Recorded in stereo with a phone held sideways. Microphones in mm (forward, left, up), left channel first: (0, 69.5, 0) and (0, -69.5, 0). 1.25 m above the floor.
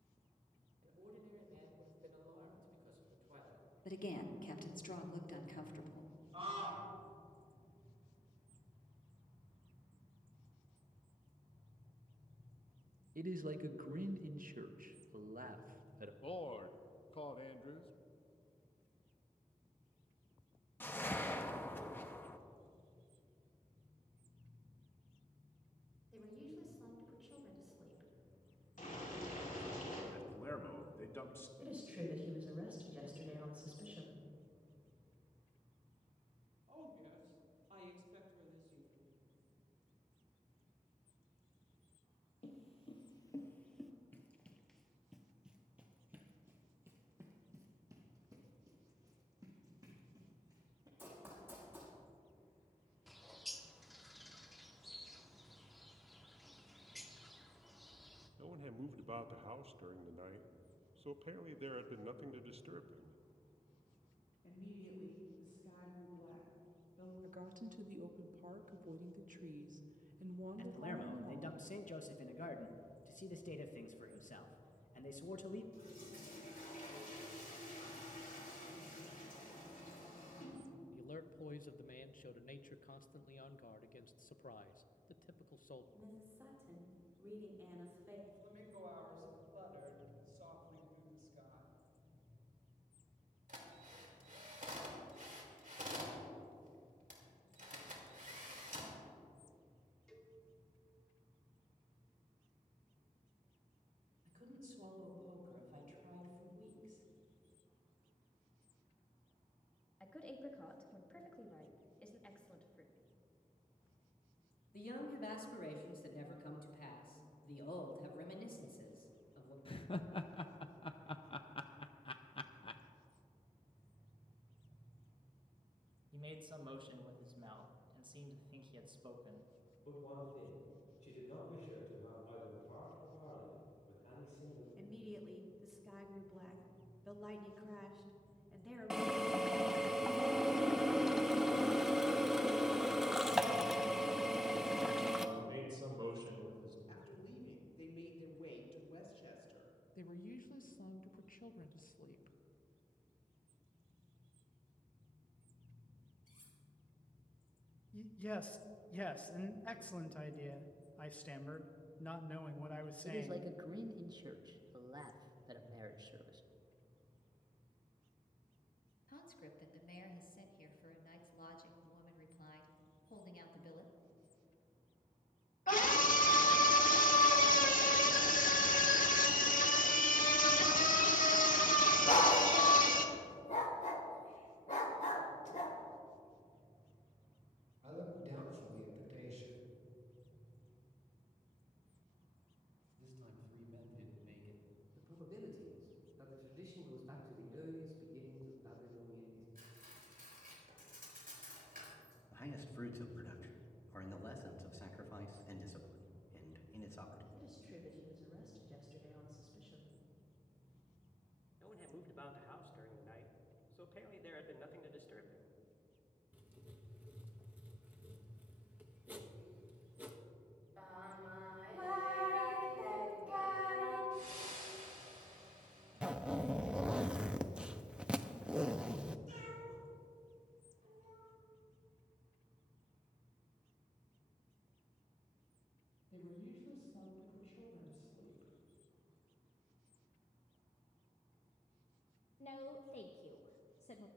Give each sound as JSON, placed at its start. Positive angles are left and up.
{"t": 0.8, "sound": "a man speaking", "side_deg": -70, "distance_m": 2.5}
{"t": 3.9, "sound": "a woman speaking", "side_deg": 70, "distance_m": 1.5}
{"t": 6.3, "sound": "a scream", "side_deg": -45, "distance_m": 4.5}
{"t": 13.2, "sound": "a man speaking", "side_deg": -80, "distance_m": 0.8}
{"t": 16.2, "sound": "a man speaking", "side_deg": 40, "distance_m": 0.6}
{"t": 20.8, "sound": "a whoosh", "side_deg": 15, "distance_m": 0.7}
{"t": 26.1, "sound": "a woman speaking", "side_deg": 0, "distance_m": 3.5}
{"t": 28.8, "sound": "boiling", "side_deg": 75, "distance_m": 4.5}
{"t": 30.1, "sound": "a man speaking", "side_deg": 15, "distance_m": 1.5}
{"t": 31.6, "sound": "a woman speaking", "side_deg": -10, "distance_m": 5.0}
{"t": 36.7, "sound": "a woman speaking", "side_deg": -60, "distance_m": 3.0}
{"t": 42.4, "sound": "footsteps", "side_deg": 50, "distance_m": 1.9}
{"t": 44.1, "sound": "running footsteps", "side_deg": 15, "distance_m": 1.3}
{"t": 51.0, "sound": "running footsteps", "side_deg": -15, "distance_m": 4.5}
{"t": 53.1, "sound": "a bird", "side_deg": 0, "distance_m": 1.1}
{"t": 58.4, "sound": "a man speaking", "side_deg": -45, "distance_m": 0.6}
{"t": 64.4, "sound": "a woman speaking", "side_deg": 60, "distance_m": 2.0}
{"t": 67.2, "sound": "a woman speaking", "side_deg": -70, "distance_m": 1.1}
{"t": 70.6, "sound": "a man speaking", "side_deg": 65, "distance_m": 0.8}
{"t": 75.7, "sound": "a toilet flushing", "side_deg": 75, "distance_m": 3.0}
{"t": 80.9, "sound": "a man speaking", "side_deg": 70, "distance_m": 0.6}
{"t": 85.9, "sound": "a woman speaking", "side_deg": -15, "distance_m": 3.0}
{"t": 88.3, "sound": "a woman speaking", "side_deg": -80, "distance_m": 3.0}
{"t": 93.5, "sound": "a drill", "side_deg": -65, "distance_m": 2.5}
{"t": 100.1, "sound": "a cowbell", "side_deg": 5, "distance_m": 1.9}
{"t": 104.2, "sound": "a woman speaking", "side_deg": -75, "distance_m": 3.5}
{"t": 110.0, "sound": "a woman speaking", "side_deg": 10, "distance_m": 1.7}
{"t": 114.7, "sound": "a man speaking", "side_deg": 85, "distance_m": 2.0}
{"t": 119.7, "sound": "laughter", "side_deg": 40, "distance_m": 0.5}
{"t": 126.1, "sound": "a man speaking", "side_deg": -35, "distance_m": 1.0}
{"t": 129.8, "sound": "a man speaking", "side_deg": 60, "distance_m": 4.0}
{"t": 134.8, "sound": "a woman speaking", "side_deg": -5, "distance_m": 1.4}
{"t": 138.9, "sound": "a drill", "side_deg": -5, "distance_m": 0.9}
{"t": 145.4, "sound": "a man speaking", "side_deg": -35, "distance_m": 4.0}
{"t": 146.9, "sound": "a woman speaking", "side_deg": 45, "distance_m": 3.0}
{"t": 149.9, "sound": "a woman speaking", "side_deg": 75, "distance_m": 0.9}
{"t": 156.3, "sound": "cutlery clinking", "side_deg": 65, "distance_m": 2.5}
{"t": 157.9, "sound": "a man speaking", "side_deg": 10, "distance_m": 0.9}
{"t": 163.0, "sound": "a man speaking", "side_deg": -30, "distance_m": 0.8}
{"t": 169.1, "sound": "a woman speaking", "side_deg": 85, "distance_m": 1.6}
{"t": 175.7, "sound": "a scream", "side_deg": 70, "distance_m": 1.5}
{"t": 182.1, "sound": "a dog barking", "side_deg": 60, "distance_m": 1.5}
{"t": 187.8, "sound": "a man speaking", "side_deg": -55, "distance_m": 6.0}
{"t": 193.0, "sound": "a man speaking", "side_deg": -70, "distance_m": 3.5}
{"t": 194.9, "sound": "a man speaking", "side_deg": -25, "distance_m": 3.0}
{"t": 199.6, "sound": "cutlery clinking", "side_deg": -85, "distance_m": 5.5}
{"t": 202.3, "sound": "a man speaking", "side_deg": 20, "distance_m": 1.8}
{"t": 207.3, "sound": "a woman speaking", "side_deg": -5, "distance_m": 2.0}
{"t": 211.6, "sound": "a man speaking", "side_deg": 15, "distance_m": 1.7}
{"t": 216.3, "sound": "writing", "side_deg": -10, "distance_m": 1.1}
{"t": 220.8, "sound": "singing", "side_deg": -10, "distance_m": 3.0}
{"t": 224.1, "sound": "breathing", "side_deg": -70, "distance_m": 3.0}
{"t": 226.0, "sound": "a zipper", "side_deg": -10, "distance_m": 0.6}
{"t": 229.3, "sound": "a cat meowing", "side_deg": -75, "distance_m": 5.5}
{"t": 236.1, "sound": "a woman speaking", "side_deg": 50, "distance_m": 6.0}
{"t": 242.4, "sound": "a woman speaking", "side_deg": 50, "distance_m": 0.7}